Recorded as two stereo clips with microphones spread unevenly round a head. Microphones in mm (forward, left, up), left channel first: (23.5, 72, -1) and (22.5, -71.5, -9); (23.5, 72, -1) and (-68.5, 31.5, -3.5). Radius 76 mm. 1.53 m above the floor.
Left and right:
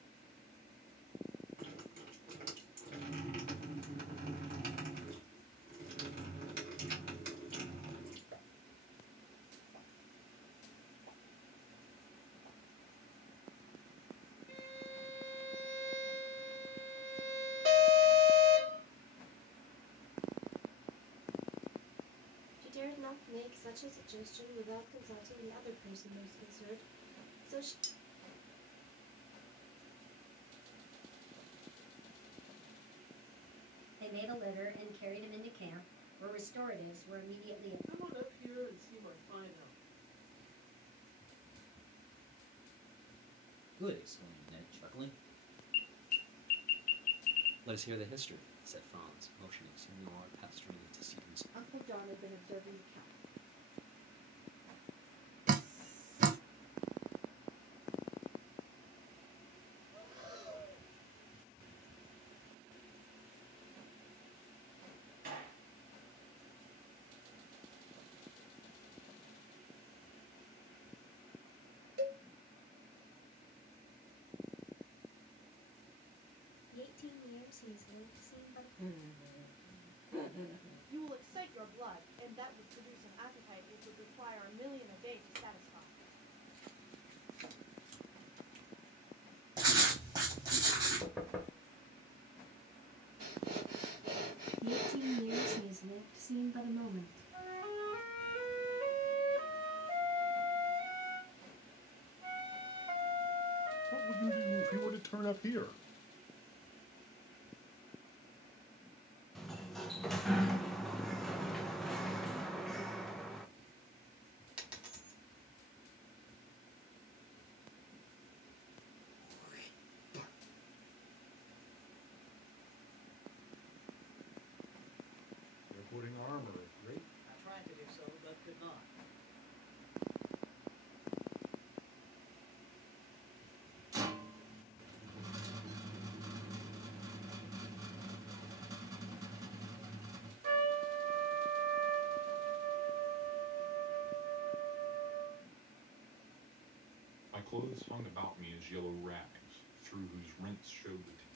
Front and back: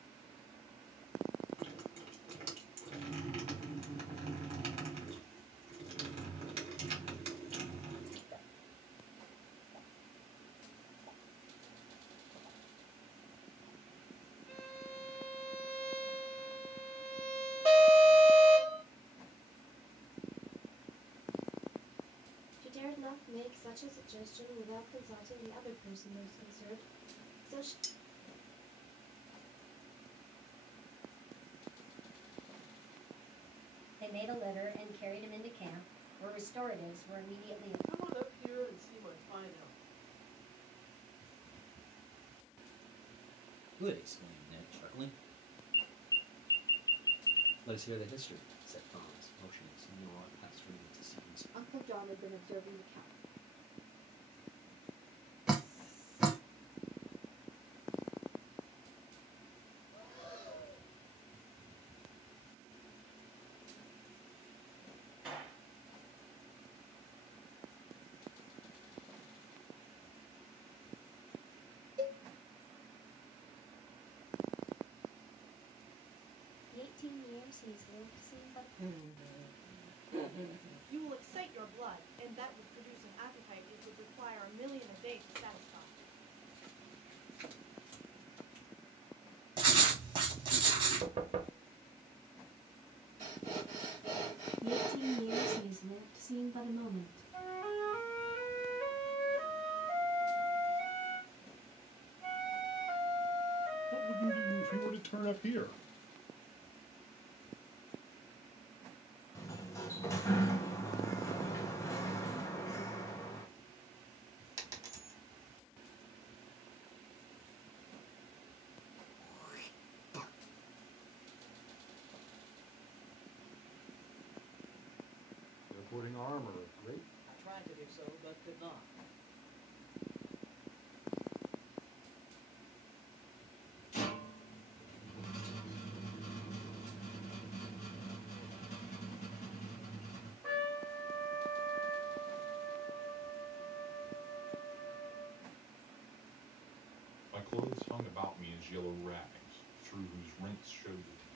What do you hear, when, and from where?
1.6 s dripping: 125° right, 2.5 m
8.3 s a pop: 105° right, 0.9 m
14.5 s a violin: 60° left, 1.4 m
17.6 s an alarm: 110° right, 1.9 m
22.6 s a woman speaking: 85° right, 1.6 m
27.8 s cutlery clinking: 65° right, 0.6 m
34.0 s a woman speaking: 95° right, 2.5 m
37.9 s a woman speaking: 115° right, 2.0 m
43.8 s a man speaking: 155° right, 1.1 m
45.7 s an alarm: 75° left, 0.5 m
47.6 s a man speaking: 40° right, 0.6 m
51.5 s a woman speaking: 140° right, 0.7 m
55.5 s dripping: 70° right, 0.5 m
59.9 s breathing: 45° right, 1.2 m
65.2 s a gunshot: 70° right, 1.6 m
72.0 s a cowbell: 95° right, 0.8 m
76.7 s a woman speaking: 70° left, 0.9 m
78.8 s laughter: 160° right, 1.0 m
80.9 s a woman speaking: 150° right, 0.8 m
85.3 s a clink: 80° right, 1.2 m
89.6 s writing: 150° right, 1.5 m
91.0 s knocking: straight behind, 0.7 m
93.2 s breathing: 135° right, 2 m
94.6 s a woman speaking: 90° right, 2.5 m
97.3 s a flute: 75° right, 1.1 m
103.9 s a man speaking: 20° left, 0.6 m
109.3 s a sliding door: 10° left, 0.5 m
114.6 s a dropped coin: 170° right, 1.3 m
119.2 s throat clearing: 85° left, 1.1 m
125.7 s a man speaking: 70° left, 0.8 m
127.2 s a man speaking: 120° right, 1.5 m
133.9 s a rattle: 25° right, 0.7 m
140.4 s a trumpet: 65° right, 0.7 m
147.3 s a man speaking: 115° right, 2.0 m